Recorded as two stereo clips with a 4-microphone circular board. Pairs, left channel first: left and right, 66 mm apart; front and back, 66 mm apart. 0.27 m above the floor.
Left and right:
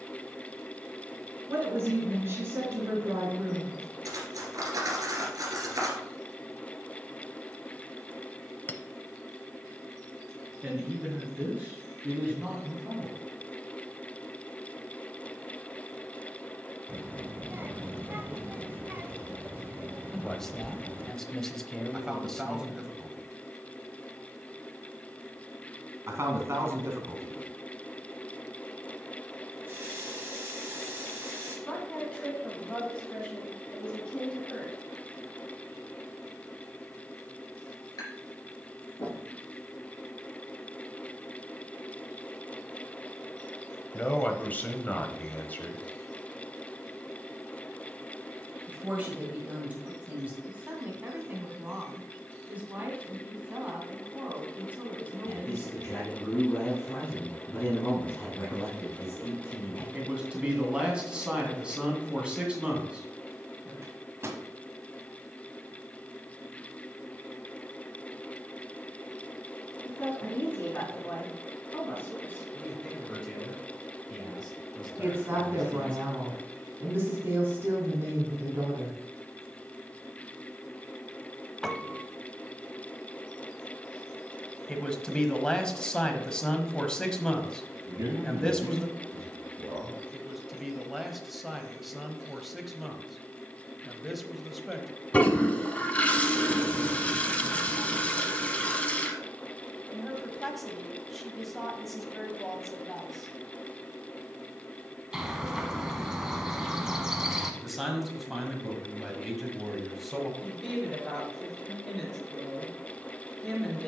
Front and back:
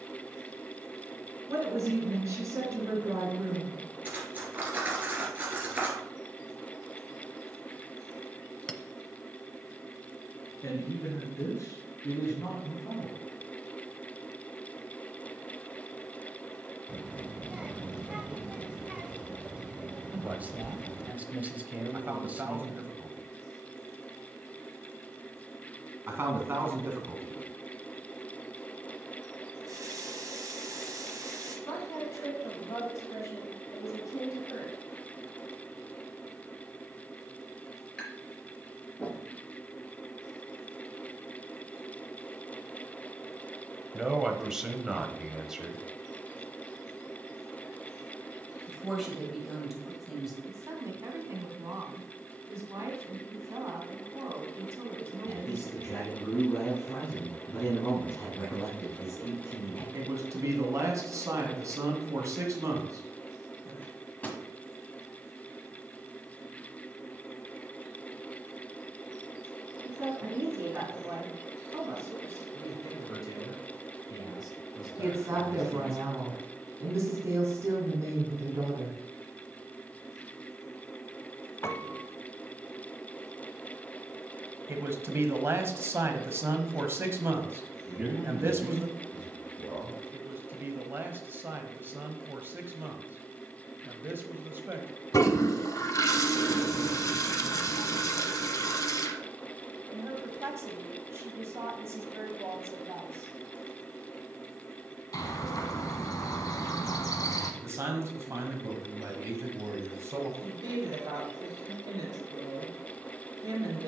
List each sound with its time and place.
1.5 s a woman speaking: 140° right, 3 m
4.0 s cutlery clinking: 115° right, 2 m
8.7 s a clink: 70° left, 0.5 m
10.6 s a man speaking: 15° right, 2.5 m
16.9 s a child speaking: 115° right, 0.5 m
20.1 s a man speaking: 160° left, 1.0 m
21.9 s a man speaking: 160° right, 1.2 m
26.1 s a man speaking: 130° right, 2.0 m
29.6 s a running tap: 150° right, 2.5 m
31.7 s a woman speaking: 20° left, 2.5 m
38.0 s tapping: 75° left, 4 m
43.9 s a man speaking: 110° left, 1.0 m
48.7 s a woman speaking: 100° right, 1.6 m
50.4 s a woman speaking: 150° right, 2.5 m
55.3 s a man speaking: 50° left, 2.5 m
59.9 s a man speaking: 160° right, 2.5 m
63.8 s a microwave: 55° right, 1.8 m
69.8 s a woman speaking: 145° left, 3 m
72.5 s a man speaking: 15° left, 5 m
75.0 s a woman speaking: 140° right, 3 m
81.6 s a piano: 5° left, 0.8 m
84.7 s a man speaking: 160° left, 1.2 m
87.9 s a man speaking: 105° right, 4.5 m
90.1 s a man speaking: straight behind, 1.0 m
95.1 s a toilet flushing: 25° left, 0.9 m
99.9 s a woman speaking: 175° left, 1.5 m
105.1 s a bird: 10° right, 1.1 m
107.6 s a man speaking: straight behind, 1.8 m
110.4 s a woman speaking: 175° left, 4 m